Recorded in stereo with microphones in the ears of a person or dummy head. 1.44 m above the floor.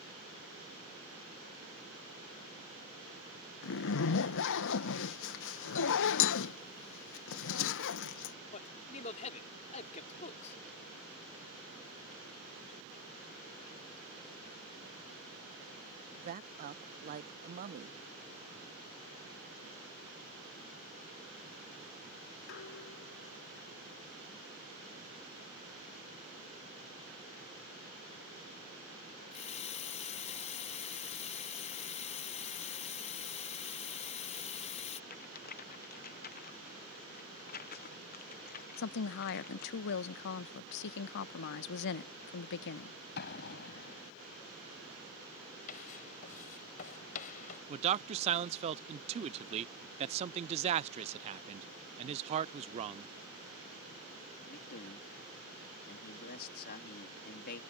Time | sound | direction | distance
3.6 | a zipper | 65° left (ahead or behind) | ?
8.5 | a man speaking | 40° left (ahead or behind) | ?
16.2 | a woman speaking | 50° right (ahead or behind) | ?
22.5 | dishes clattering | 55° left (ahead or behind) | ?
29.3 | a running tap | 30° left (ahead or behind) | ?
35.1 | a rattle | 45° left (ahead or behind) | ?
38.8 | a woman speaking | 55° left (ahead or behind) | ?
43.2 | an explosion | 65° left (ahead or behind) | ?
45.7 | writing | 50° left (ahead or behind) | ?
47.7 | a man speaking | 30° right (ahead or behind) | ?
54.4 | a man speaking | 60° left (ahead or behind) | ?